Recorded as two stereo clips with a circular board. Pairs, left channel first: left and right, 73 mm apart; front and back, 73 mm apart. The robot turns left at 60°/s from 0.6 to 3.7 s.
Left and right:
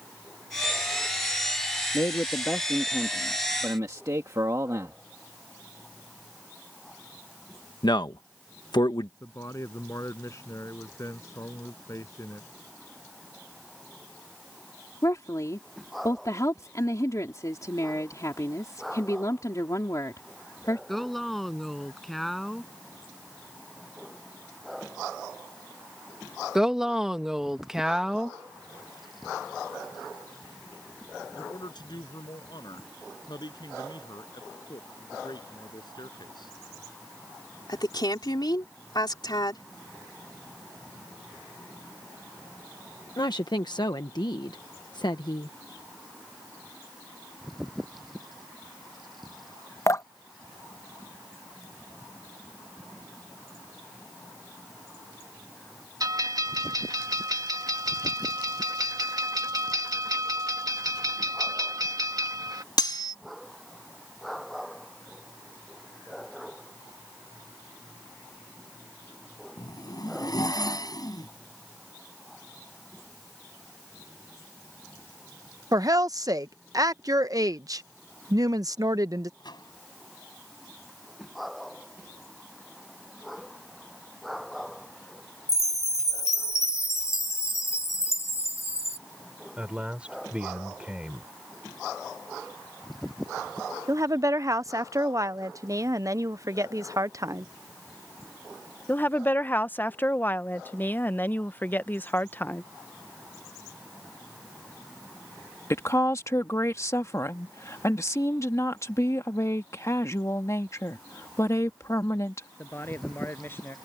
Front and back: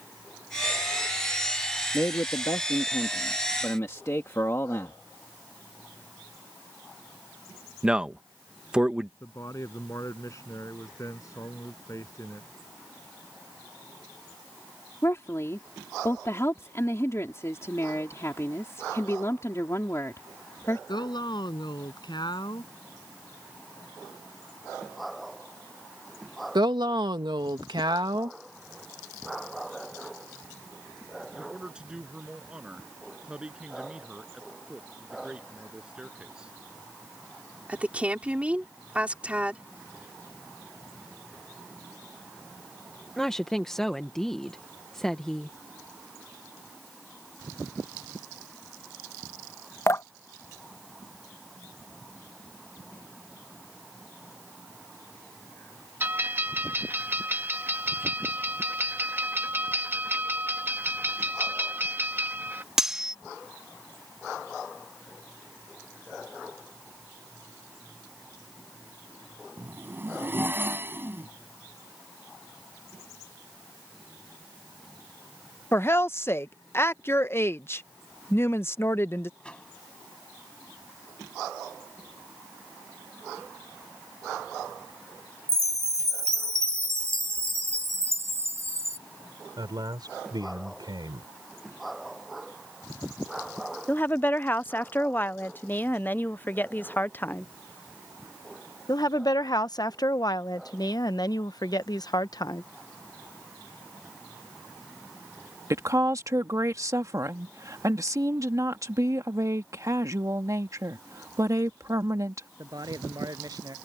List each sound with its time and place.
1.9 s a man speaking: 55° left; by 5.0 s 50° right
7.8 s a man speaking: 105° left
9.2 s a man speaking: 45° left
15.0 s a woman speaking: 50° left
20.9 s a woman speaking: 5° left
26.6 s a woman speaking: 170° right
31.3 s a man speaking: 105° left
37.7 s a woman speaking: 110° left
43.2 s a woman speaking: 85° left
49.9 s dripping: 50° left
56.0 s a bell: 120° right
62.8 s cutlery clinking: 100° left
69.6 s a zipper: 120° left
75.7 s a woman speaking: 55° right
79.4 s a microwave: 75° left
85.5 s a chime: 135° left
89.6 s a man speaking: 165° right
93.9 s a woman speaking: 60° right
98.9 s a woman speaking: 30° left
105.7 s a woman speaking: 140° left
112.6 s a man speaking: 150° left